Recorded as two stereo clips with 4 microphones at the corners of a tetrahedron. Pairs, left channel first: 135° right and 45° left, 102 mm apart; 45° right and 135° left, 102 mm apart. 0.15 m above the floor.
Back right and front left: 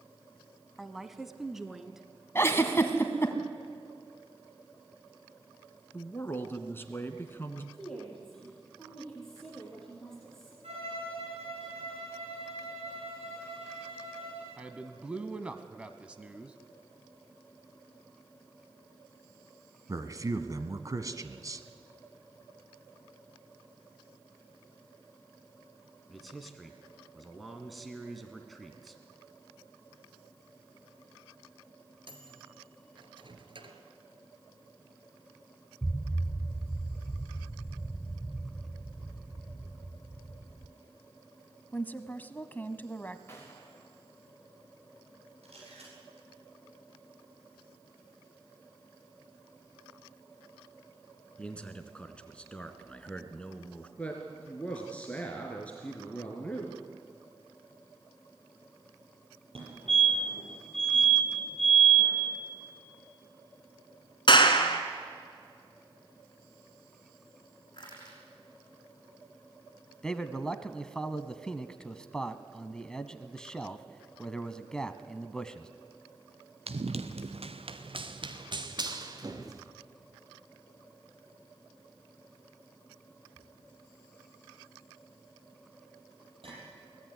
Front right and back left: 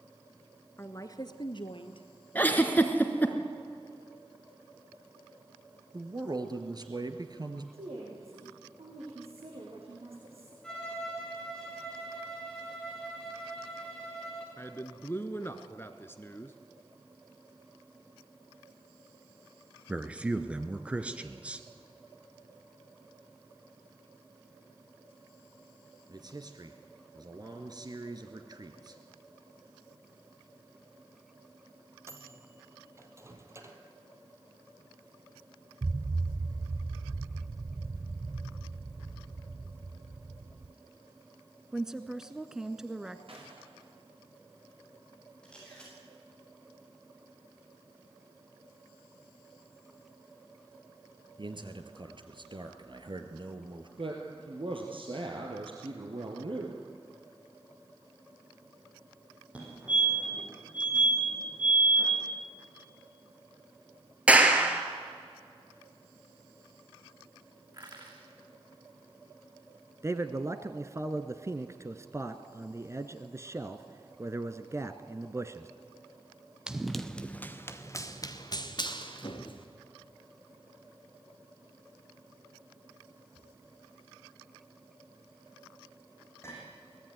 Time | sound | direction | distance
0.8 | a woman speaking | 45° right | 1.1 m
2.4 | a giggle | 100° right | 1.8 m
5.9 | a man speaking | 165° left | 1.8 m
7.7 | a woman speaking | 140° left | 5.5 m
10.6 | a violin | 40° left | 7.5 m
14.6 | a man speaking | 20° right | 1.1 m
19.9 | a man speaking | 65° left | 1.4 m
26.1 | a man speaking | 135° left | 1.8 m
32.1 | a microwave | 75° left | 2 m
35.8 | an explosion | 160° left | 0.5 m
41.7 | a woman speaking | 155° right | 1.1 m
43.3 | a gunshot | 160° left | 6 m
45.4 | a camera shutter | 35° left | 9.5 m
51.4 | a man speaking | 150° left | 2 m
54.0 | a man speaking | 150° left | 3 m
59.5 | a fire alarm | 60° left | 7 m
64.3 | a clap | 150° right | 2 m
67.7 | crushing | straight behind | 6 m
70.0 | a man speaking | 150° left | 1.2 m
76.7 | running footsteps | 55° left | 1.7 m
83.3 | knocking | 20° left | 5.5 m